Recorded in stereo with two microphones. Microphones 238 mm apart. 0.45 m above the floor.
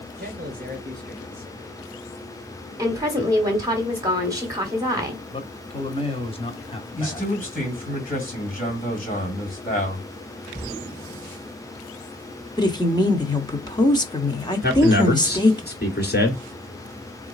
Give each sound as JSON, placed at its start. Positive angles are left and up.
{"t": 0.2, "sound": "a man speaking", "side_deg": -35, "distance_m": 2.0}
{"t": 2.8, "sound": "a woman speaking", "side_deg": -15, "distance_m": 1.1}
{"t": 5.3, "sound": "a man speaking", "side_deg": 25, "distance_m": 1.2}
{"t": 7.0, "sound": "a man speaking", "side_deg": 30, "distance_m": 1.9}
{"t": 12.6, "sound": "a woman speaking", "side_deg": 20, "distance_m": 0.8}
{"t": 14.6, "sound": "a man speaking", "side_deg": 40, "distance_m": 1.8}